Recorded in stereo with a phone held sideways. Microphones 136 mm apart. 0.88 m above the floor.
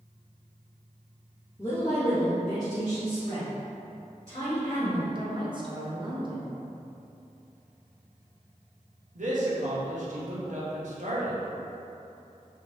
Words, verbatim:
Little by little, vegetation spread. Tiny animal termites started around it. This accomplished deep development started.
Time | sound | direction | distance
1.6 | a woman speaking | 50° left (ahead or behind) | 1.1 m
5.1 | a woman speaking | 35° right (ahead or behind) | 0.6 m
9.2 | a man speaking | 65° right (ahead or behind) | 0.8 m